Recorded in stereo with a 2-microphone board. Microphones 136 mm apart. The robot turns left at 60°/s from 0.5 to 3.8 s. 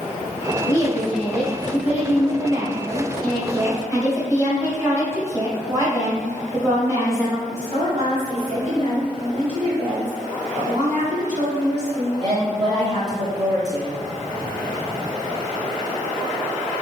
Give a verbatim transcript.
We have decided to put it into the manual in a kit, and if the unpatriotic kit, why then, the grown man said, so at last they said goodnight and went to their beds, long after the children were asleep. And what I have to look forward to.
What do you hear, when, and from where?
0.7 s a woman speaking: 50° left, 1.7 m; by 7.4 s 140° right, 1.7 m
7.5 s a woman speaking: 55° right (ahead or behind), 1.7 m
12.2 s a woman speaking: 35° right (ahead or behind), 1.3 m